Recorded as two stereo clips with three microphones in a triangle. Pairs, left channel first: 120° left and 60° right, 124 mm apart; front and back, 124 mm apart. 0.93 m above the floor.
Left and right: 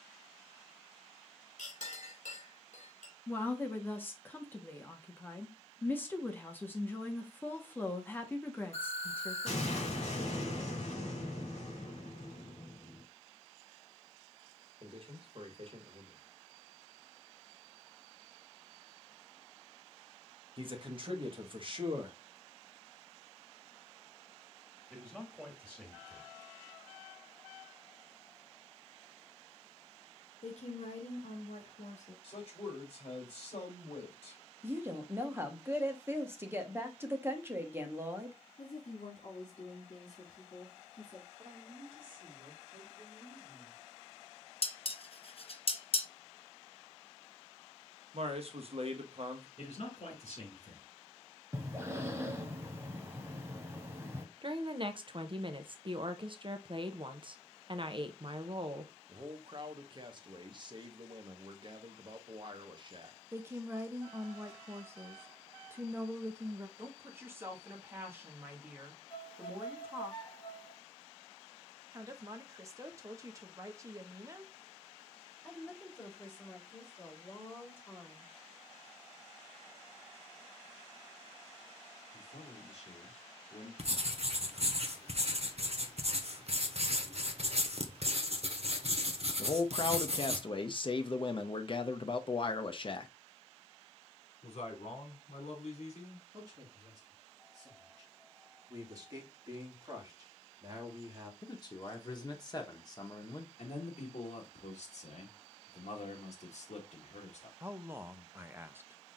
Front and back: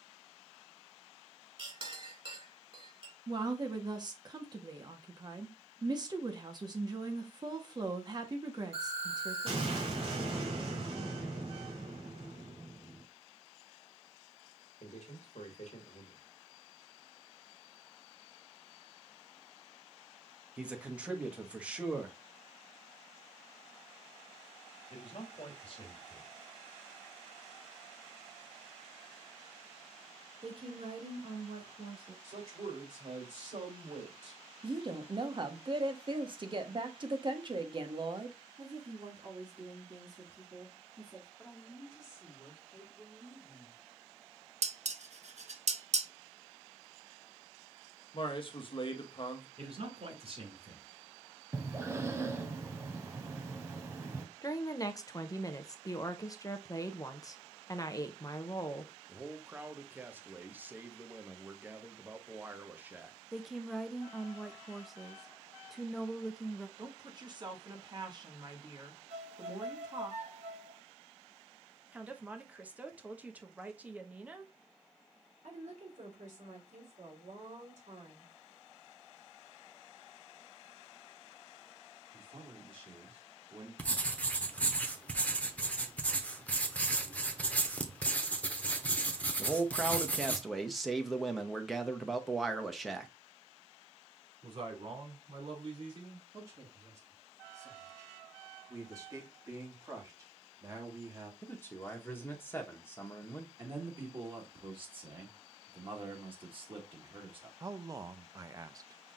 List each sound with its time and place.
1.6 s a clink: 135° left, 2 m
3.3 s a woman speaking: straight behind, 1.0 m
8.7 s an explosion: 150° left, 3 m
14.8 s a man speaking: 20° right, 1.3 m
20.6 s a man speaking: 100° right, 1.1 m
24.9 s a man speaking: 25° left, 1.5 m
30.4 s a woman speaking: 140° left, 2.5 m
32.2 s a man speaking: 155° left, 3 m
34.6 s a woman speaking: 130° right, 1.0 m
38.6 s a woman speaking: 135° left, 2 m
41.4 s a woman speaking: 95° right, 2 m
44.6 s dishes clattering: 160° left, 0.7 m
48.1 s a man speaking: 40° right, 1.1 m
49.6 s a man speaking: 150° left, 3.5 m
51.5 s breathing: 120° right, 1.0 m
54.4 s a woman speaking: 50° right, 0.6 m
59.1 s a man speaking: 105° right, 1.0 m
63.3 s a woman speaking: 95° right, 0.7 m
66.8 s a woman speaking: 130° right, 1.3 m
69.1 s a violin: 165° left, 1.5 m
71.9 s a woman speaking: 110° right, 0.9 m
75.4 s a woman speaking: 165° right, 3 m
82.1 s a man speaking: 140° left, 1.6 m
83.8 s writing: 80° right, 0.8 m
89.4 s a man speaking: 90° left, 0.6 m
94.4 s a man speaking: 145° left, 3 m
96.3 s a man speaking: 120° right, 1.7 m
98.7 s a man speaking: 115° right, 1.8 m
101.4 s a man speaking: 70° left, 0.9 m
103.6 s a man speaking: 135° left, 1.3 m
107.6 s a man speaking: 125° right, 0.5 m